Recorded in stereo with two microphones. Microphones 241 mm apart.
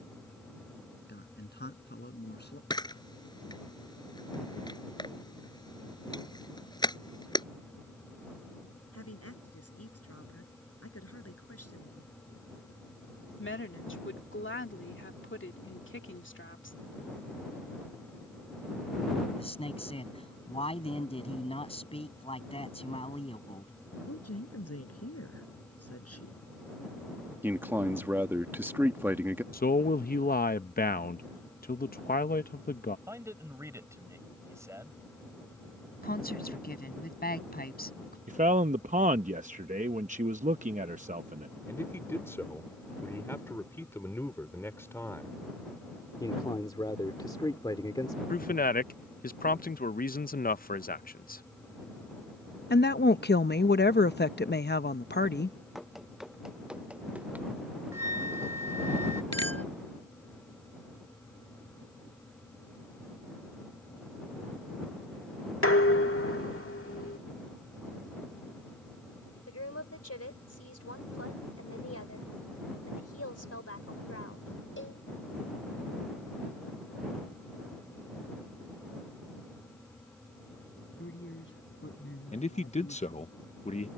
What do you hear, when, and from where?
1.1 s a man speaking: 45° left (ahead or behind)
2.7 s a camera shutter: 15° left (ahead or behind)
8.9 s a woman speaking: 75° left (ahead or behind)
13.4 s a woman speaking: 55° left (ahead or behind)
19.4 s a man speaking: 25° left (ahead or behind)
24.1 s a woman speaking: 80° left
27.4 s a man speaking: 10° right (ahead or behind)
29.5 s a man speaking: 40° left (ahead or behind)
33.1 s a man speaking: 10° right (ahead or behind)
36.0 s a woman speaking: 40° left (ahead or behind)
38.3 s a man speaking: 30° right (ahead or behind)
41.7 s a man speaking: 10° left (ahead or behind)
46.2 s a man speaking: 15° left (ahead or behind)
48.3 s a man speaking: 40° left (ahead or behind)
52.7 s a woman speaking: 45° left (ahead or behind)
55.8 s running footsteps: centre (ahead or behind); by 57.5 s 5° right (ahead or behind)
57.9 s a flute: 10° right (ahead or behind)
59.3 s a clink: 85° left
65.6 s dishes clattering: 65° left (ahead or behind)
69.5 s a woman speaking: 80° left
74.8 s a cowbell: 55° left (ahead or behind)
81.0 s a man speaking: 55° left (ahead or behind)
82.3 s a man speaking: 30° left (ahead or behind)